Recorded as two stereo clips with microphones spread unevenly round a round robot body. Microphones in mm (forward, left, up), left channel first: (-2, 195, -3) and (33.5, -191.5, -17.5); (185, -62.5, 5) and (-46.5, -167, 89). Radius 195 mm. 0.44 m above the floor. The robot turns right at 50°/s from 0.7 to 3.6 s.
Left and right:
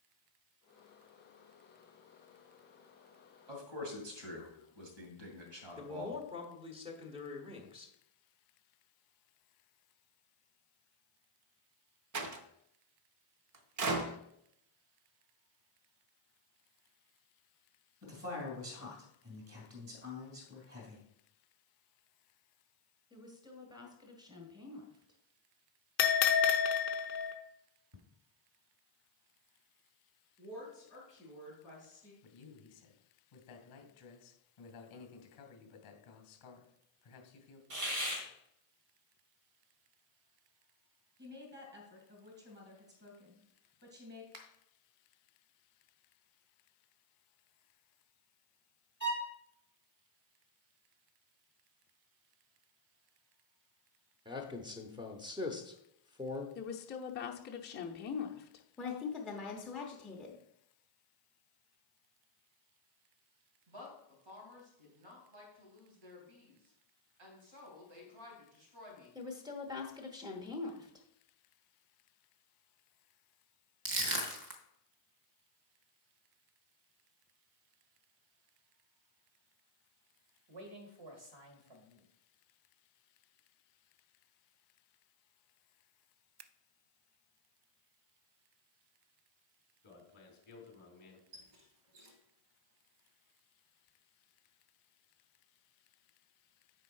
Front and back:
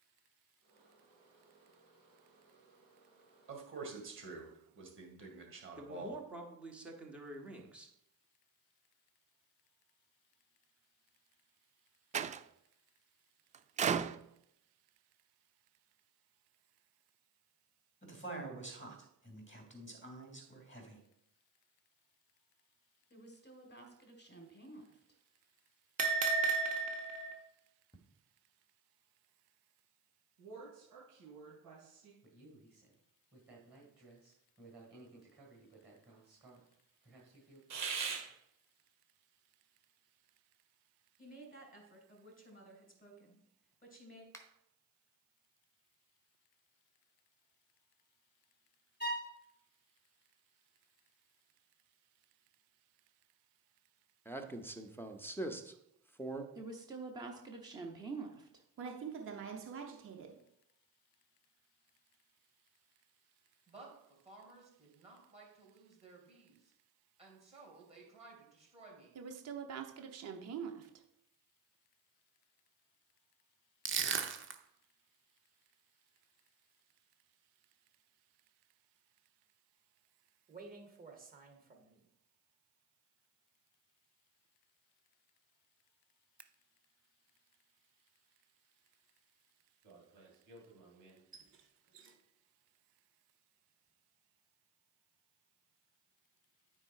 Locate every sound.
3.5 s a man speaking: 115° right, 2.5 m; by 6.2 s 105° right, 2.5 m
5.8 s a man speaking: 35° right, 1.2 m
12.1 s a door slam: 75° right, 0.5 m
18.0 s a man speaking: 30° right, 3 m
23.1 s a woman speaking: 5° right, 1.5 m
26.0 s a bell: 130° left, 0.8 m
27.9 s ticking: 40° right, 1.5 m
30.4 s a woman speaking: 175° right, 4 m
32.2 s a man speaking: 135° left, 2 m
37.7 s a hiss: 125° right, 1.7 m
41.2 s a woman speaking: 25° right, 2.5 m
44.3 s a finger snap: 50° right, 1.4 m
49.0 s a violin: 35° right, 1.5 m
54.2 s a man speaking: 20° right, 0.8 m
56.5 s a woman speaking: 100° left, 0.8 m
58.8 s a woman speaking: 175° right, 0.9 m
63.7 s a woman speaking: 80° right, 3.5 m
69.2 s a woman speaking: 155° right, 1.0 m
73.8 s crushing: 100° right, 1.1 m
80.5 s a man speaking: 90° right, 1.8 m
86.4 s scissors: 80° right, 0.5 m
89.8 s a man speaking: 160° left, 2.5 m
91.3 s a squeak: 115° right, 1.4 m